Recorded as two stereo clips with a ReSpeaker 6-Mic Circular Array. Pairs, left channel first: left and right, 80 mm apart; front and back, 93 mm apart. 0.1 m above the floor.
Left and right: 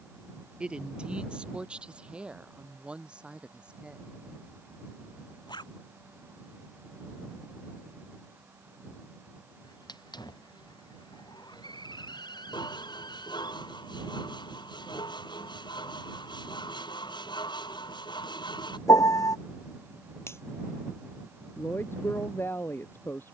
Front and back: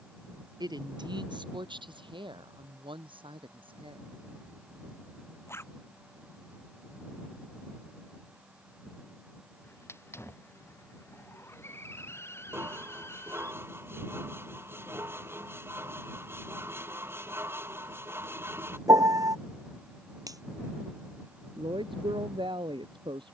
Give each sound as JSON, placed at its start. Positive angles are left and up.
{"t": 0.6, "sound": "a woman speaking", "azimuth_deg": -165}
{"t": 5.5, "sound": "a zipper", "azimuth_deg": 65}
{"t": 9.6, "sound": "a hiss", "azimuth_deg": 65}
{"t": 12.5, "sound": "dishes clattering", "azimuth_deg": 115}
{"t": 18.9, "sound": "a piano", "azimuth_deg": 130}
{"t": 20.3, "sound": "a finger snap", "azimuth_deg": 140}
{"t": 21.6, "sound": "a woman speaking", "azimuth_deg": 155}